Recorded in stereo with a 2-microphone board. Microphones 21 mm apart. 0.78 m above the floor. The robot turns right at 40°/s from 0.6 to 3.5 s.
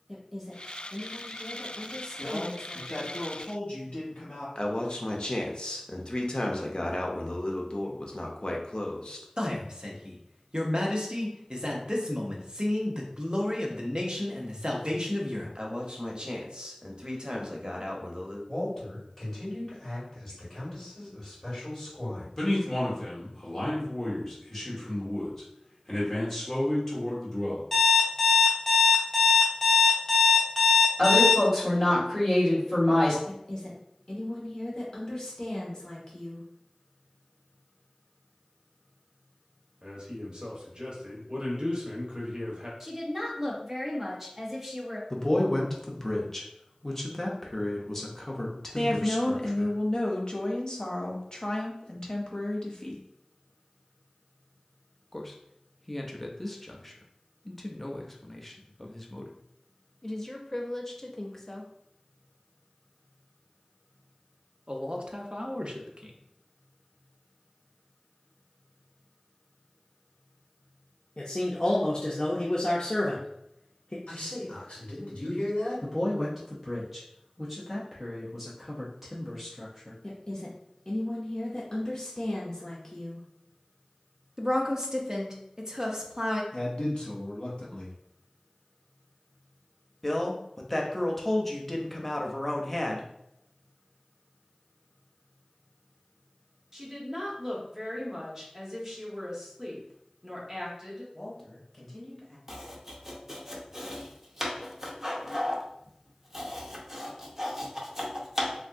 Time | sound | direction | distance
0.1 | a woman speaking | 10° right | 1.2 m
2.2 | a man speaking | 50° left | 1.3 m
4.5 | a man speaking | 50° left (ahead or behind) | 0.6 m
9.4 | a man speaking | 40° right (ahead or behind) | 0.7 m
15.6 | a man speaking | 40° right (ahead or behind) | 0.7 m
18.5 | a man speaking | 15° left (ahead or behind) | 1.9 m
22.4 | a man speaking | 20° left (ahead or behind) | 1.2 m
27.7 | an alarm clock | 5° left (ahead or behind) | 0.7 m
31.0 | a woman speaking | 10° left (ahead or behind) | 1.7 m
33.3 | a woman speaking | 40° left (ahead or behind) | 1.0 m
39.8 | a man speaking | 40° right (ahead or behind) | 0.8 m
42.8 | a woman speaking | 15° right (ahead or behind) | 0.9 m
45.1 | a man speaking | 25° left (ahead or behind) | 0.6 m
48.8 | a woman speaking | 45° left (ahead or behind) | 0.7 m
55.1 | a man speaking | 15° left (ahead or behind) | 0.5 m
60.0 | a woman speaking | 20° left (ahead or behind) | 0.5 m
64.7 | a man speaking | 45° right (ahead or behind) | 0.5 m
71.2 | a man speaking | 40° left (ahead or behind) | 0.5 m
74.1 | a man speaking | 60° left (ahead or behind) | 1.6 m
75.8 | a man speaking | 5° right (ahead or behind) | 0.7 m
80.0 | a woman speaking | 35° left (ahead or behind) | 0.6 m
84.4 | a woman speaking | 25° right (ahead or behind) | 0.6 m
86.5 | a man speaking | 50° left (ahead or behind) | 1.1 m
90.0 | a man speaking | 15° left (ahead or behind) | 0.6 m
96.7 | a woman speaking | 20° right (ahead or behind) | 0.9 m
101.1 | a man speaking | 20° left (ahead or behind) | 0.9 m
102.5 | chopping | 20° right (ahead or behind) | 0.5 m